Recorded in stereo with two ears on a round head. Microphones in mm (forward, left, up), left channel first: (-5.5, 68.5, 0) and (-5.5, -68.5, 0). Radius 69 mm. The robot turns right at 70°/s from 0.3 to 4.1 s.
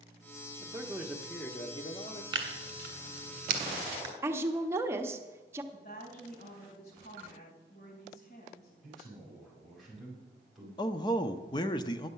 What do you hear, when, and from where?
0.6 s a man speaking: 40° right, 0.7 m; by 2.2 s 75° left, 0.7 m
2.3 s tearing paper: 30° right (ahead or behind), 1.6 m; by 4.1 s 25° right (ahead or behind), 1.6 m
4.2 s a woman speaking: 20° right (ahead or behind), 0.8 m
5.7 s a woman speaking: 55° left (ahead or behind), 3.5 m
8.8 s a man speaking: 5° left (ahead or behind), 4.5 m
10.8 s a man speaking: 30° left (ahead or behind), 0.6 m